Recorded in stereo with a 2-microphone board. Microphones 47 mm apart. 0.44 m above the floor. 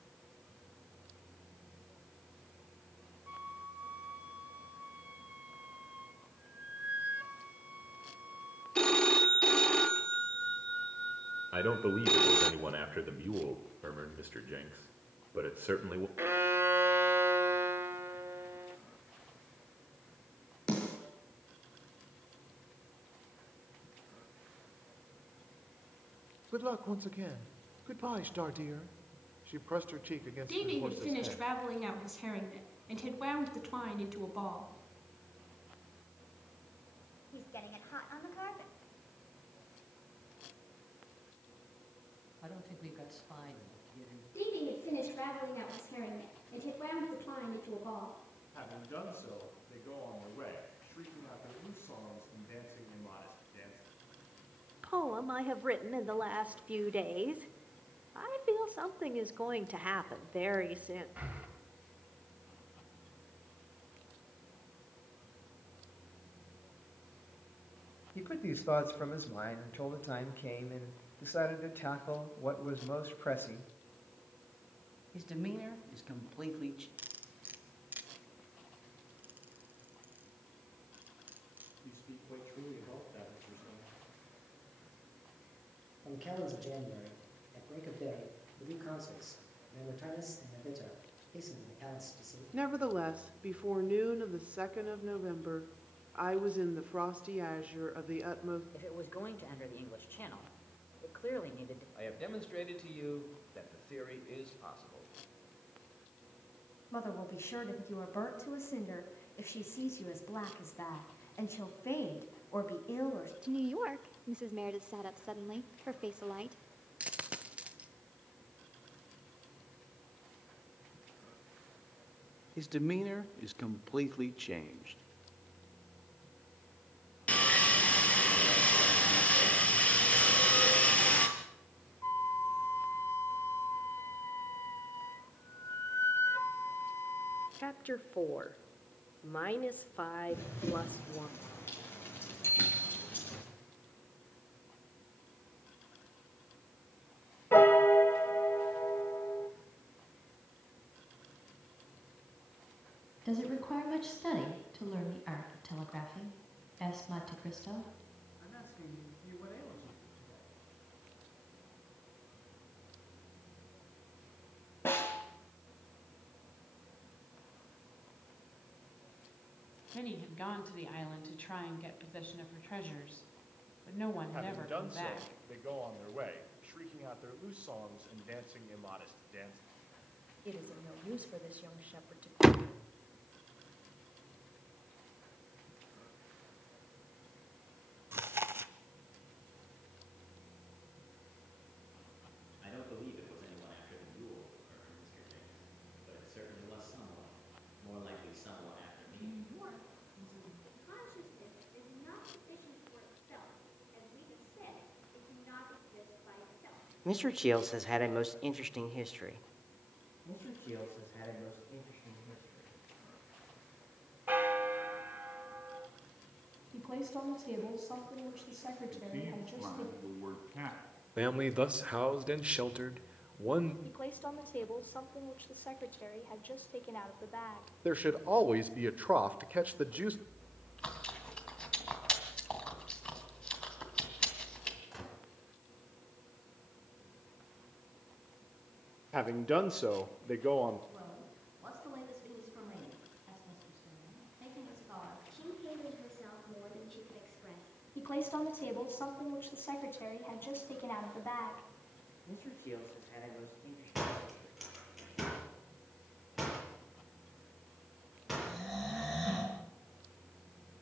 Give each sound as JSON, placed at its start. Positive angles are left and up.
{"t": 3.3, "sound": "a flute", "side_deg": -35, "distance_m": 1.2}
{"t": 8.8, "sound": "a phone ringing", "side_deg": 15, "distance_m": 0.8}
{"t": 11.5, "sound": "a man speaking", "side_deg": -40, "distance_m": 1.4}
{"t": 16.2, "sound": "a violin", "side_deg": -60, "distance_m": 1.2}
{"t": 20.7, "sound": "a snare drum", "side_deg": 20, "distance_m": 8.0}
{"t": 26.5, "sound": "a man speaking", "side_deg": -40, "distance_m": 1.2}
{"t": 30.5, "sound": "a woman speaking", "side_deg": -5, "distance_m": 4.0}
{"t": 37.3, "sound": "a woman speaking", "side_deg": 70, "distance_m": 2.5}
{"t": 42.4, "sound": "a man speaking", "side_deg": 0, "distance_m": 3.5}
{"t": 44.3, "sound": "a woman speaking", "side_deg": 70, "distance_m": 7.5}
{"t": 48.5, "sound": "a man speaking", "side_deg": 60, "distance_m": 5.5}
{"t": 54.8, "sound": "a woman speaking", "side_deg": -35, "distance_m": 1.1}
{"t": 61.2, "sound": "breathing", "side_deg": -30, "distance_m": 2.5}
{"t": 68.2, "sound": "a man speaking", "side_deg": 50, "distance_m": 2.0}
{"t": 75.1, "sound": "a man speaking", "side_deg": -10, "distance_m": 2.5}
{"t": 77.0, "sound": "cutlery clinking", "side_deg": -40, "distance_m": 1.3}
{"t": 81.8, "sound": "a man speaking", "side_deg": 60, "distance_m": 8.0}
{"t": 86.0, "sound": "a man speaking", "side_deg": 0, "distance_m": 7.5}
{"t": 92.5, "sound": "a woman speaking", "side_deg": -30, "distance_m": 1.1}
{"t": 98.7, "sound": "a man speaking", "side_deg": 50, "distance_m": 1.8}
{"t": 102.0, "sound": "a man speaking", "side_deg": 20, "distance_m": 2.0}
{"t": 106.9, "sound": "a woman speaking", "side_deg": 70, "distance_m": 3.0}
{"t": 113.4, "sound": "a woman speaking", "side_deg": -25, "distance_m": 0.8}
{"t": 117.0, "sound": "a dropped coin", "side_deg": -30, "distance_m": 0.9}
{"t": 122.6, "sound": "a man speaking", "side_deg": 0, "distance_m": 0.9}
{"t": 127.3, "sound": "sawing", "side_deg": 30, "distance_m": 2.5}
{"t": 132.0, "sound": "a flute", "side_deg": 65, "distance_m": 0.7}
{"t": 137.6, "sound": "a woman speaking", "side_deg": 35, "distance_m": 1.0}
{"t": 140.3, "sound": "running footsteps", "side_deg": 70, "distance_m": 7.0}
{"t": 142.4, "sound": "a bicycle bell", "side_deg": 85, "distance_m": 8.5}
{"t": 147.5, "sound": "a piano", "side_deg": 55, "distance_m": 1.2}
{"t": 153.2, "sound": "a woman speaking", "side_deg": 5, "distance_m": 3.0}
{"t": 158.4, "sound": "a man speaking", "side_deg": 50, "distance_m": 6.0}
{"t": 164.8, "sound": "a snare drum", "side_deg": 55, "distance_m": 2.5}
{"t": 169.9, "sound": "a woman speaking", "side_deg": 30, "distance_m": 3.0}
{"t": 174.3, "sound": "a man speaking", "side_deg": -30, "distance_m": 2.0}
{"t": 180.4, "sound": "a woman speaking", "side_deg": -35, "distance_m": 2.5}
{"t": 182.4, "sound": "a door slam", "side_deg": -10, "distance_m": 0.6}
{"t": 188.1, "sound": "chewing", "side_deg": -60, "distance_m": 1.0}
{"t": 192.6, "sound": "a man speaking", "side_deg": -5, "distance_m": 9.5}
{"t": 199.1, "sound": "a woman speaking", "side_deg": -40, "distance_m": 5.5}
{"t": 200.6, "sound": "a woman speaking", "side_deg": 50, "distance_m": 8.5}
{"t": 207.1, "sound": "a man speaking", "side_deg": -10, "distance_m": 1.2}
{"t": 210.2, "sound": "a man speaking", "side_deg": 55, "distance_m": 6.0}
{"t": 214.3, "sound": "a bell", "side_deg": -45, "distance_m": 1.7}
{"t": 216.7, "sound": "a woman speaking", "side_deg": -10, "distance_m": 3.5}
{"t": 218.9, "sound": "a man speaking", "side_deg": -35, "distance_m": 3.5}
{"t": 221.2, "sound": "a man speaking", "side_deg": -25, "distance_m": 1.3}
{"t": 223.8, "sound": "a woman speaking", "side_deg": 35, "distance_m": 1.5}
{"t": 227.8, "sound": "a man speaking", "side_deg": -35, "distance_m": 1.1}
{"t": 230.3, "sound": "chewing", "side_deg": 20, "distance_m": 2.5}
{"t": 234.9, "sound": "a gunshot", "side_deg": 5, "distance_m": 5.0}
{"t": 239.1, "sound": "a man speaking", "side_deg": -15, "distance_m": 0.9}
{"t": 240.9, "sound": "a woman speaking", "side_deg": -25, "distance_m": 5.0}
{"t": 245.3, "sound": "a woman speaking", "side_deg": 5, "distance_m": 7.0}
{"t": 247.9, "sound": "a woman speaking", "side_deg": 50, "distance_m": 4.5}
{"t": 252.3, "sound": "a man speaking", "side_deg": 55, "distance_m": 7.0}
{"t": 253.9, "sound": "a door slam", "side_deg": -5, "distance_m": 8.5}
{"t": 258.4, "sound": "snoring", "side_deg": 0, "distance_m": 6.0}